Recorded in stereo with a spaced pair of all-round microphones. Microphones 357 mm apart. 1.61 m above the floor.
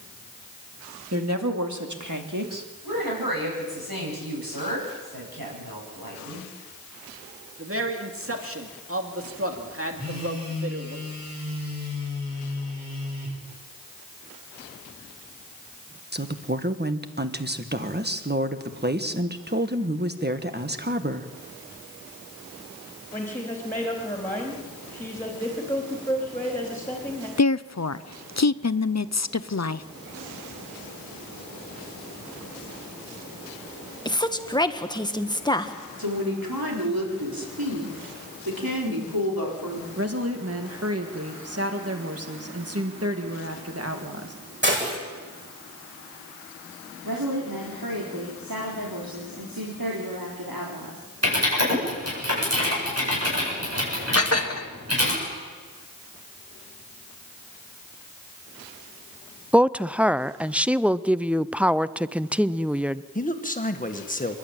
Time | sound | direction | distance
1.1 | a woman speaking | 45° right (ahead or behind) | 2.5 m
2.8 | a woman speaking | 80° right | 8.5 m
7.6 | a man speaking | 40° right (ahead or behind) | 2.5 m
10.0 | a phone buzzing | 50° right (ahead or behind) | 5 m
16.1 | a woman speaking | 30° right (ahead or behind) | 1.4 m
23.1 | a woman speaking | 10° left (ahead or behind) | 3.5 m
27.4 | a woman speaking | 50° left (ahead or behind) | 0.6 m
34.0 | a woman speaking | 10° left (ahead or behind) | 1.4 m
36.0 | a woman speaking | 75° right (ahead or behind) | 4.5 m
40.0 | a woman speaking | 40° right (ahead or behind) | 1.7 m
44.6 | a gunshot | 30° right (ahead or behind) | 7.5 m
47.0 | a woman speaking | 70° right (ahead or behind) | 3.5 m
51.2 | typing on a keyboard | 45° right (ahead or behind) | 8 m
54.1 | dishes clattering | 40° left (ahead or behind) | 1.5 m
59.5 | a woman speaking | 5° right (ahead or behind) | 0.5 m
63.1 | a man speaking | 20° left (ahead or behind) | 1.4 m